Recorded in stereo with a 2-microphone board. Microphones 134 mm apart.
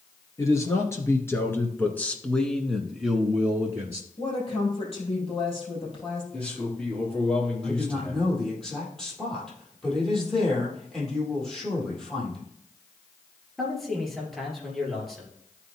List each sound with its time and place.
0.4 s a man speaking: 25° left (ahead or behind), 2.5 m; by 4.1 s 20° right (ahead or behind), 1.5 m
4.2 s a woman speaking: 45° left (ahead or behind), 4 m
6.3 s a man speaking: 10° left (ahead or behind), 3.5 m
7.6 s a woman speaking: 5° left (ahead or behind), 4 m
13.6 s a man speaking: centre (ahead or behind), 2.5 m